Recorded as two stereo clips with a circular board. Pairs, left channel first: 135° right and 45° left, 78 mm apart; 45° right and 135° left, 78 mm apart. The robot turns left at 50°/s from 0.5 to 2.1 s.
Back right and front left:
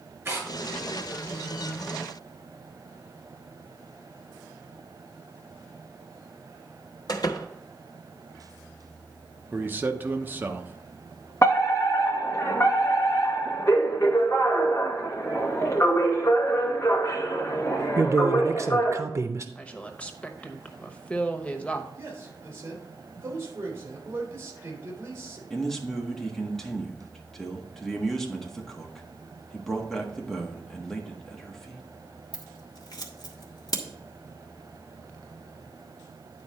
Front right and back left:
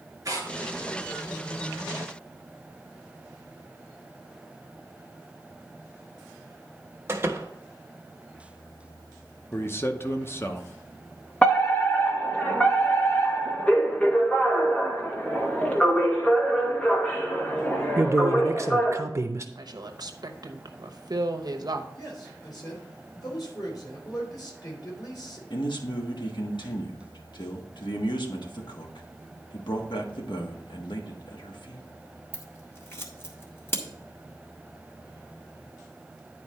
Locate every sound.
0.2 s tearing paper: 95° left, 3 m
7.1 s a door slam: 170° right, 1.0 m
9.5 s a man speaking: 5° right, 0.8 m
11.4 s a fire alarm: 110° right, 1.8 m
18.0 s a man speaking: 90° left, 0.5 m
19.6 s a woman speaking: 150° left, 0.9 m
21.9 s a man speaking: 10° right, 3.5 m
25.5 s a man speaking: 50° right, 1.5 m
32.3 s scissors: 105° right, 1.8 m